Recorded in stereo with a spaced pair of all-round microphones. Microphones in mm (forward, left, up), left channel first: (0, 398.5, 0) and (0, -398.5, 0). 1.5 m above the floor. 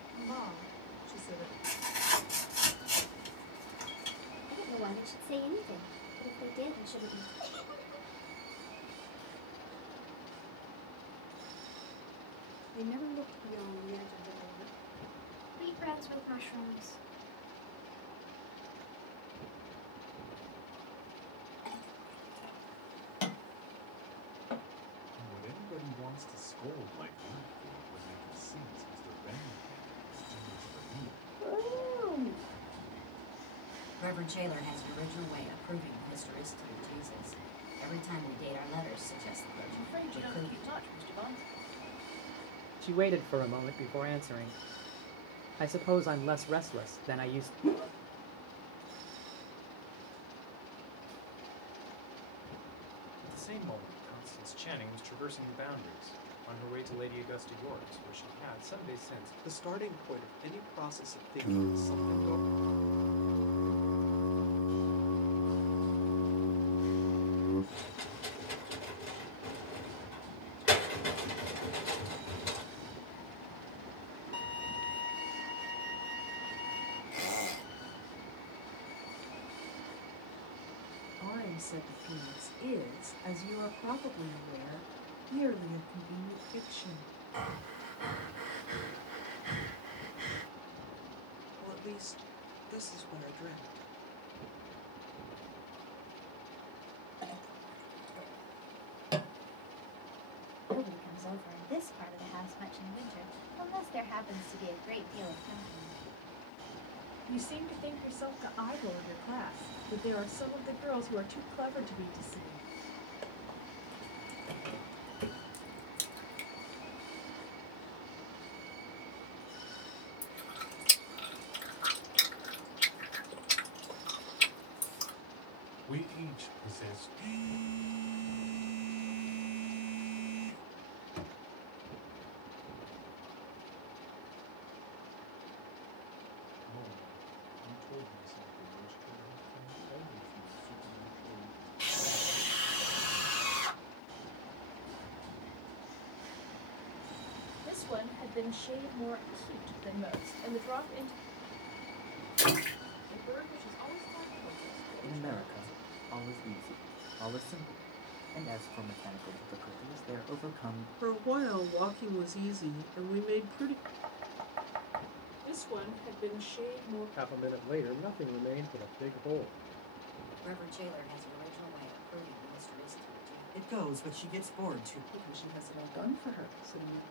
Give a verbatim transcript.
Mom, she said it. I don't know why they should say anything. But if they did, I should have been. They never looked beyond the edge of the river. Wheat breads with mushrooms. What anybody wants to scold like that for when they can see it's Mister Bentley is too much for me. Ooh. Reverend Taylor has an original way of proving the historicity of Jesus. Every time we date our letters suggests the Virgin. I'm afraid you don't keep touch, Mister Bond. She waited for a moment before answering. I suppose I'm less restless than I used to. At the same moment, Constance Channing was traversing the boundaries, on her way to Lady Augusta York's, where she had, some days since, the starting point of any process of thinking something going. Said to Phoenix is, as you are probably aware, merely a convenient fiction. Well, at least, this is what I dreamt. Nobody comes over in this part of the house much in winter, unless there happens to be a great deal of company. You seem to think yourself the idol of your class, but there are some of the girls who are too clever to be deceived. We each possess one had been a shade more acute than most, and the drop into the bird which is always thought closest. In America, all is easy, all is simple, and as for mechanical difficulties, they are overcome. For a while, walking was easy, and we made pretty. This one had been a shade more. Half a minute later, nothing remained but a big hole. Reverend Taylor has an original way of proving the historicity. It goes, but she gets bored too quickly. She has it all done for her, sitting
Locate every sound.
0.1 s a woman speaking: 70° left (ahead or behind), 1.8 m
1.6 s tearing paper: 70° left (ahead or behind), 2 m
4.5 s a woman speaking: 45° left (ahead or behind), 1.4 m
7.4 s a giggle: 30° left (ahead or behind), 1.3 m
12.7 s a woman speaking: 10° left (ahead or behind), 0.7 m
15.6 s a woman speaking: 30° left (ahead or behind), 1.6 m
21.6 s a clink: 35° left (ahead or behind), 0.9 m
25.2 s a man speaking: 5° right (ahead or behind), 1.0 m
31.4 s a cat meowing: centre (ahead or behind), 1.2 m
34.0 s a woman speaking: 70° left (ahead or behind), 2 m
39.7 s a woman speaking: 30° left (ahead or behind), 1.7 m
42.8 s a man speaking: 75° right (ahead or behind), 0.6 m
47.6 s a whoosh: 20° left (ahead or behind), 2 m
53.2 s a man speaking: 70° left (ahead or behind), 1.0 m
59.5 s a man speaking: 70° left (ahead or behind), 0.9 m
61.4 s singing: 55° right (ahead or behind), 1.1 m
67.7 s a rattle: 60° left (ahead or behind), 1.9 m
74.3 s a violin: 15° right (ahead or behind), 0.6 m
77.1 s a squeak: 20° left (ahead or behind), 1.1 m
81.2 s a woman speaking: 30° left (ahead or behind), 1.9 m
87.3 s breathing: 30° right (ahead or behind), 0.6 m
91.6 s a woman speaking: 65° left (ahead or behind), 0.9 m
97.2 s a clink: 5° right (ahead or behind), 0.7 m
100.7 s a woman speaking: 40° left (ahead or behind), 1.9 m
107.3 s a woman speaking: 20° left (ahead or behind), 1.5 m
113.2 s a squeak: 45° right (ahead or behind), 1.0 m
115.5 s a crack: 5° left (ahead or behind), 0.7 m
120.2 s chewing: 50° left (ahead or behind), 2.0 m
125.9 s a man speaking: 30° left (ahead or behind), 1.8 m
127.2 s a phone buzzing: 15° right (ahead or behind), 1.1 m
131.2 s a thud: 20° right (ahead or behind), 1.4 m
136.7 s a man speaking: 20° left (ahead or behind), 1.0 m
141.8 s a scream: 55° left (ahead or behind), 1.3 m
147.7 s a woman speaking: 5° right (ahead or behind), 1.4 m
150.1 s a splash: 25° left (ahead or behind), 1.1 m
153.1 s a woman speaking: 20° left (ahead or behind), 2.0 m
155.0 s a man speaking: 5° right (ahead or behind), 0.8 m
161.0 s a woman speaking: 20° right (ahead or behind), 0.6 m
163.8 s knocking: 50° right (ahead or behind), 1.0 m
165.4 s a woman speaking: 60° left (ahead or behind), 1.8 m
167.2 s a man speaking: 65° left (ahead or behind), 0.6 m
170.4 s a woman speaking: 40° left (ahead or behind), 1.8 m
173.5 s a man speaking: 55° left (ahead or behind), 2 m
175.1 s a woman speaking: 35° left (ahead or behind), 1.1 m